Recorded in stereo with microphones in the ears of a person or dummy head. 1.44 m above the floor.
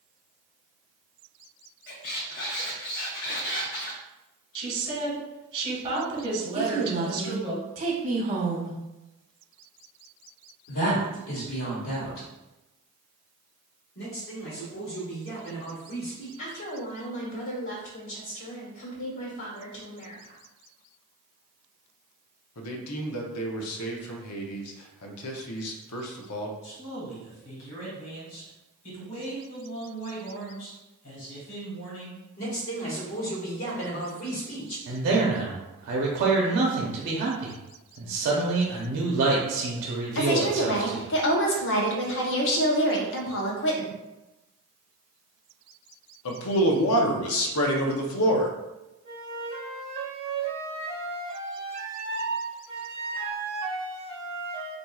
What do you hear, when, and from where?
1.9 s a squeak: 50° left (ahead or behind), 0.6 m
4.5 s a woman speaking: 25° right (ahead or behind), 1.6 m
6.5 s a woman speaking: 35° right (ahead or behind), 0.8 m
10.7 s a woman speaking: 70° left (ahead or behind), 1.4 m
13.9 s a man speaking: 55° left (ahead or behind), 1.2 m
16.4 s a woman speaking: 60° left (ahead or behind), 1.4 m
22.6 s a man speaking: 85° left, 0.7 m
26.6 s a man speaking: 60° left (ahead or behind), 1.6 m
32.4 s a man speaking: 50° left (ahead or behind), 1.6 m
34.9 s a man speaking: 55° right (ahead or behind), 0.7 m
40.1 s a woman speaking: 75° left (ahead or behind), 0.8 m
46.2 s a man speaking: 70° left (ahead or behind), 0.6 m
49.0 s a flute: 25° right (ahead or behind), 1.1 m